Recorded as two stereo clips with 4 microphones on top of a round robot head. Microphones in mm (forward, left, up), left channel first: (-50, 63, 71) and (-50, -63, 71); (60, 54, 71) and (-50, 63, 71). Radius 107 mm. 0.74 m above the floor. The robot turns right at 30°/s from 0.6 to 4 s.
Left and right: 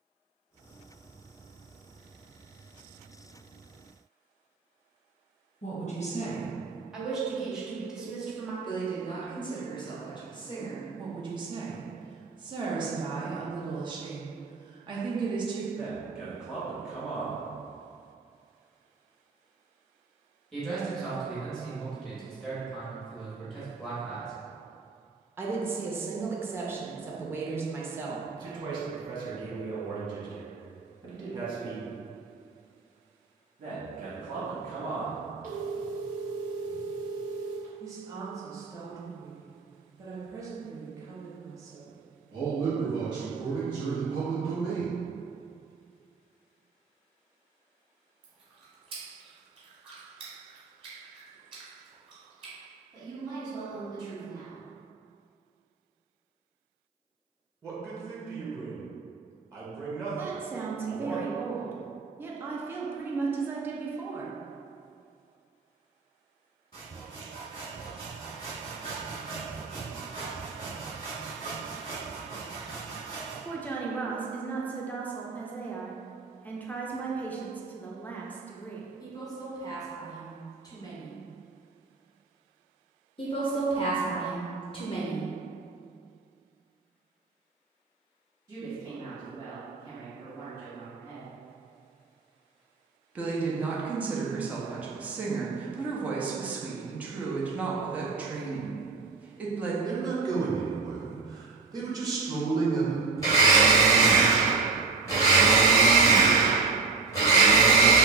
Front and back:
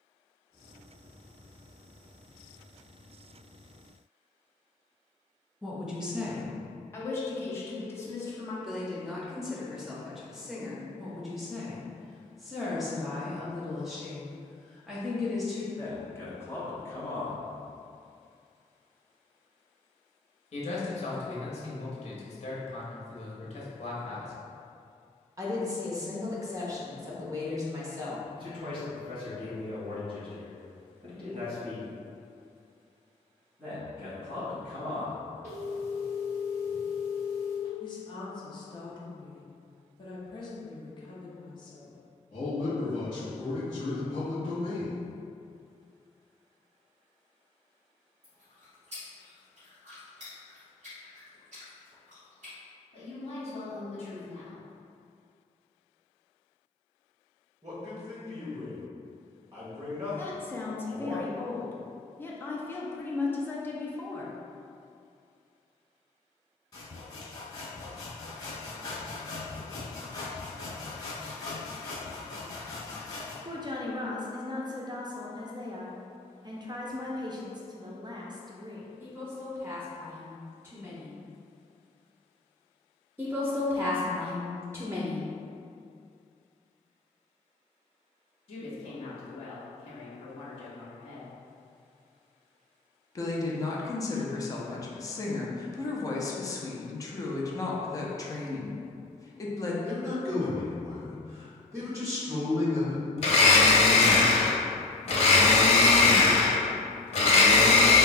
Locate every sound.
5.6 s a woman speaking: 95° left, 0.9 m
6.9 s a woman speaking: 15° right, 0.8 m
8.6 s a woman speaking: 95° left, 0.9 m
11.0 s a woman speaking: 95° right, 0.6 m
15.8 s a man speaking: 20° right, 0.9 m
20.5 s a man speaking: 5° left, 1.0 m
25.4 s a woman speaking: 150° right, 0.7 m
28.3 s a man speaking: 140° right, 1.4 m
33.6 s a man speaking: 105° right, 1.0 m
35.4 s a phone ringing: 110° right, 1.7 m
37.8 s a woman speaking: 35° right, 0.9 m
42.3 s a man speaking: 40° right, 0.8 m
48.2 s chewing: 135° right, 1.0 m
52.9 s a woman speaking: 30° right, 1.4 m
57.6 s a man speaking: 150° right, 0.8 m
60.2 s a woman speaking: 45° right, 0.6 m
66.7 s sawing: 25° left, 0.7 m
73.5 s a woman speaking: 160° left, 0.5 m
79.0 s a woman speaking: 125° left, 1.1 m
83.2 s a woman speaking: 115° left, 0.6 m
88.5 s a woman speaking: 30° right, 1.1 m
93.2 s a woman speaking: 25° right, 0.6 m
99.8 s a man speaking: 135° right, 1.0 m
103.2 s a blender: 20° left, 0.8 m